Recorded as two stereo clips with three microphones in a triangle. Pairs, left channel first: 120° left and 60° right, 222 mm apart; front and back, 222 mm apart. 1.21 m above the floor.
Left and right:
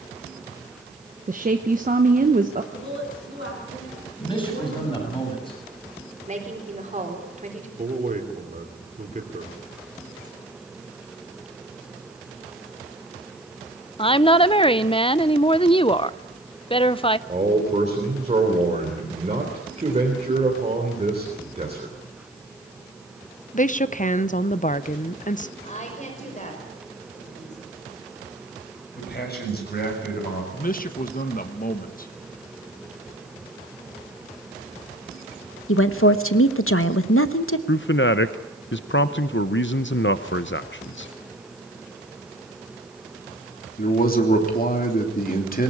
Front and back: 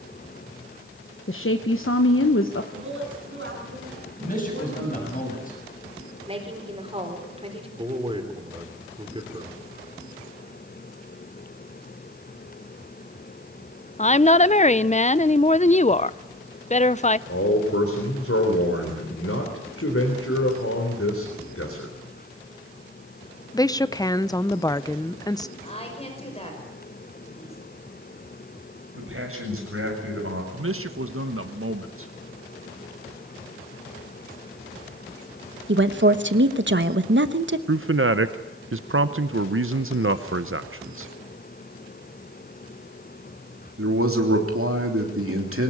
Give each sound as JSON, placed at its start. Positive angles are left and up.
{"t": 1.3, "sound": "a woman speaking", "azimuth_deg": -10, "distance_m": 1.0}
{"t": 2.7, "sound": "a woman speaking", "azimuth_deg": 150, "distance_m": 9.5}
{"t": 4.2, "sound": "a man speaking", "azimuth_deg": 50, "distance_m": 6.5}
{"t": 6.3, "sound": "a woman speaking", "azimuth_deg": -115, "distance_m": 4.0}
{"t": 7.8, "sound": "a man speaking", "azimuth_deg": -115, "distance_m": 3.5}
{"t": 14.0, "sound": "a woman speaking", "azimuth_deg": 60, "distance_m": 0.6}
{"t": 17.3, "sound": "a man speaking", "azimuth_deg": 0, "distance_m": 3.5}
{"t": 23.5, "sound": "a woman speaking", "azimuth_deg": 70, "distance_m": 0.7}
{"t": 25.6, "sound": "a woman speaking", "azimuth_deg": 60, "distance_m": 5.5}
{"t": 28.9, "sound": "a man speaking", "azimuth_deg": 165, "distance_m": 7.0}
{"t": 30.5, "sound": "a man speaking", "azimuth_deg": 170, "distance_m": 1.5}
{"t": 35.7, "sound": "a woman speaking", "azimuth_deg": 145, "distance_m": 1.0}
{"t": 37.7, "sound": "a man speaking", "azimuth_deg": 155, "distance_m": 0.7}
{"t": 43.8, "sound": "a man speaking", "azimuth_deg": 170, "distance_m": 3.0}